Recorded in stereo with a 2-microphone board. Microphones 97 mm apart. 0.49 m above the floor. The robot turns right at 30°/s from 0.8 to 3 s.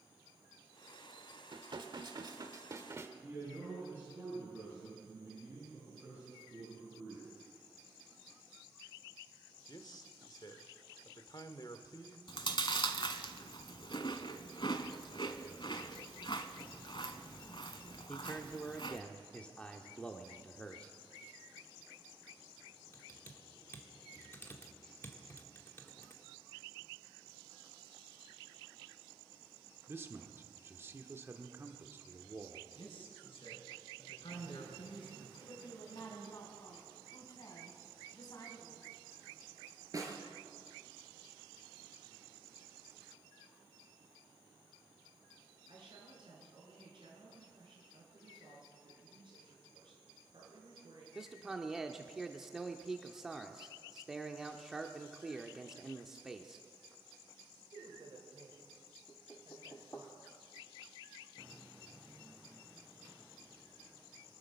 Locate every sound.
1.5 s dishes clattering: 80° right, 1.0 m; by 3.1 s 35° right, 1.0 m
3.2 s a man speaking: 25° right (ahead or behind), 8 m
9.7 s a man speaking: 45° left (ahead or behind), 1.1 m
12.3 s chewing: 55° left (ahead or behind), 0.9 m
18.1 s a man speaking: 10° left (ahead or behind), 0.8 m
22.9 s typing on a keyboard: 25° left (ahead or behind), 1.4 m
29.9 s a man speaking: 25° right (ahead or behind), 1.2 m
32.8 s a man speaking: 60° left (ahead or behind), 5 m
35.4 s a woman speaking: 40° left (ahead or behind), 3.5 m
39.9 s a snare drum: 35° right (ahead or behind), 3 m
45.7 s a woman speaking: 55° right (ahead or behind), 6 m
51.1 s a man speaking: 5° right (ahead or behind), 0.8 m
57.5 s a woman speaking: 55° right (ahead or behind), 2 m
59.1 s knocking: 25° left (ahead or behind), 1.1 m